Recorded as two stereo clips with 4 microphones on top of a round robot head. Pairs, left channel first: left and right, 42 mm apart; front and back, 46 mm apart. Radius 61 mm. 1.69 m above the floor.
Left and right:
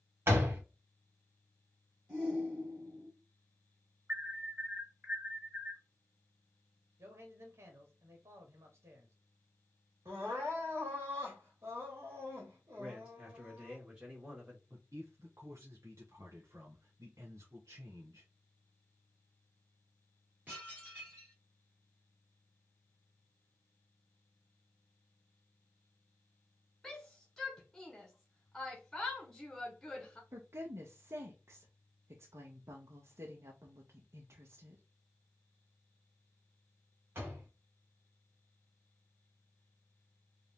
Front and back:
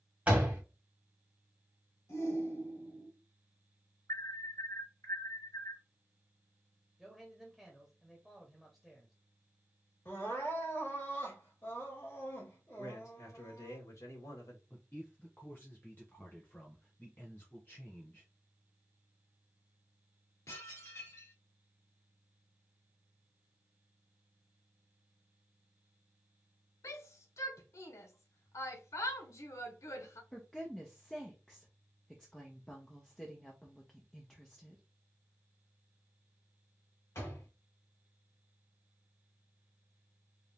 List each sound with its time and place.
0.3 s a door slam: 110° right, 1.5 m
2.1 s a shout: 20° right, 3 m
4.1 s an alarm: 30° right, 0.7 m
7.0 s a man speaking: 90° right, 1.3 m
10.1 s crying: 50° right, 2.0 m
12.8 s a man speaking: 20° right, 2 m
14.7 s a man speaking: 65° right, 0.7 m
20.5 s dishes clattering: 30° right, 3 m
26.8 s a shout: 10° left, 1.3 m
30.3 s a woman speaking: 80° right, 0.9 m
37.1 s a door slam: 40° right, 2.0 m